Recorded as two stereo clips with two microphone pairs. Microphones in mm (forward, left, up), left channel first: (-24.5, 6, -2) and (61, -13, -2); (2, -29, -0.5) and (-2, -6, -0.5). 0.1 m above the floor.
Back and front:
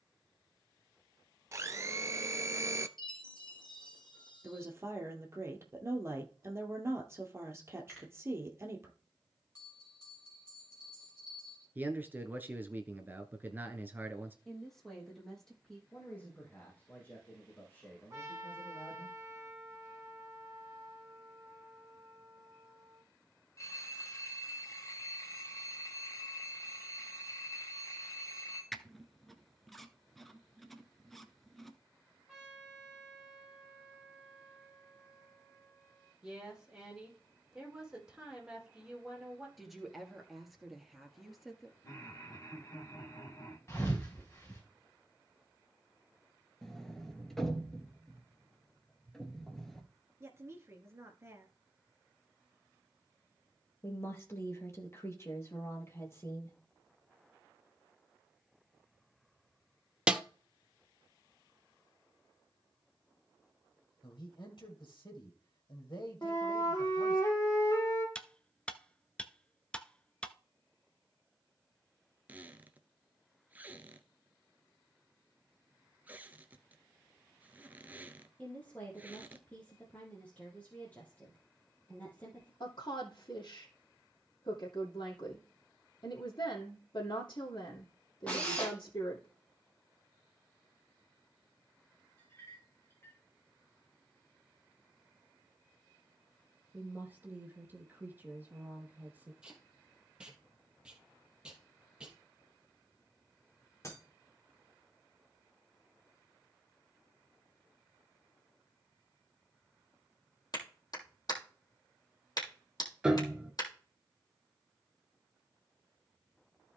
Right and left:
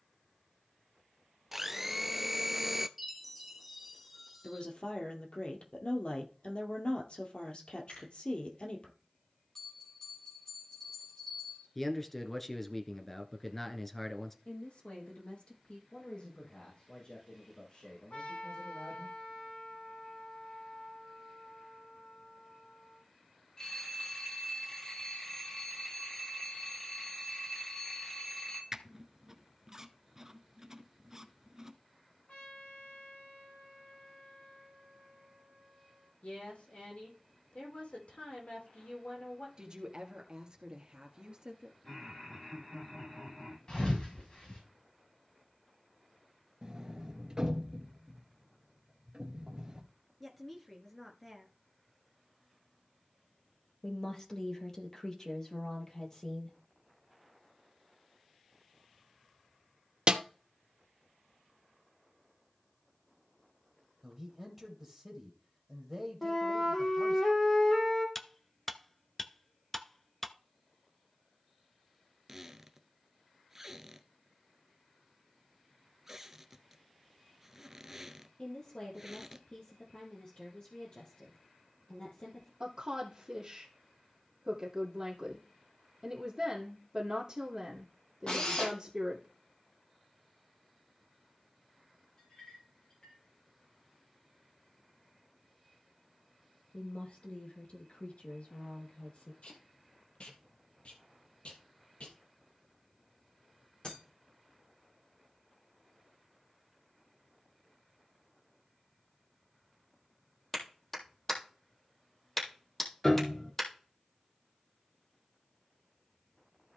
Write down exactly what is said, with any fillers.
There was a fire in the grate, but no light, and there were not, so far as Ketch could see, any... Pr- he understood what she was weeping about, but could not in his heart at once... In this way, the domestic peace... One reason, perhaps, why Jeff didn't give up shaving was because it allowed him... Yes, Annie. There was a time after you went away. Did you ever ask her to have you? Said the... Yet Dimitri was not there. We must leave her to the creatures Veronica had seen. Though he entered the city, and they decorated the house. In this way, the domestic peace of the Prime Minister was readjusted, and that sympathy... A codfish, Hook echoed blankly. And it was then, but not till then, that his proud spirit... We must leave her to the creatures Veronica had seen.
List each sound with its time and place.
1.5 s a blender: 25° left, 0.6 m
3.0 s a chime: 175° right, 2 m
4.4 s a woman speaking: 65° right, 2.5 m
7.9 s a finger snap: 105° right, 7 m
9.6 s a bell: 150° right, 2.5 m
11.8 s a man speaking: 20° right, 1.1 m
14.4 s a woman speaking: 105° right, 4.5 m
15.9 s a man speaking: 120° right, 5 m
18.1 s a trumpet: 65° right, 2.5 m
23.6 s a phone ringing: 145° right, 1.8 m
28.7 s a squeak: 85° left, 1.0 m
32.3 s a trumpet: 105° right, 7.5 m
36.2 s a woman speaking: 95° right, 5 m
39.6 s a woman speaking: 80° left, 2.0 m
41.8 s laughter: 150° right, 3.5 m
43.7 s a thud: 135° right, 5.5 m
46.6 s a sliding door: 85° left, 1.9 m
50.2 s a woman speaking: straight ahead, 1.9 m
53.8 s a woman speaking: 140° right, 3 m
60.1 s a snare drum: 65° left, 0.7 m
64.0 s a man speaking: 175° right, 3 m
66.2 s a flute: 140° right, 3.5 m
68.2 s cutlery clinking: 135° right, 0.6 m
72.3 s a squeak: 40° left, 0.9 m
78.4 s a woman speaking: 120° right, 3 m
82.6 s a woman speaking: 155° left, 3 m
88.3 s a drill: 120° right, 3.5 m
92.2 s a clink: 135° right, 5 m
96.7 s a woman speaking: 75° right, 4 m
99.4 s tape being pulled: 90° right, 2.5 m
103.8 s breaking glass: 135° right, 4.5 m
110.5 s a clap: 155° right, 3 m
113.0 s a piano: 75° right, 1.7 m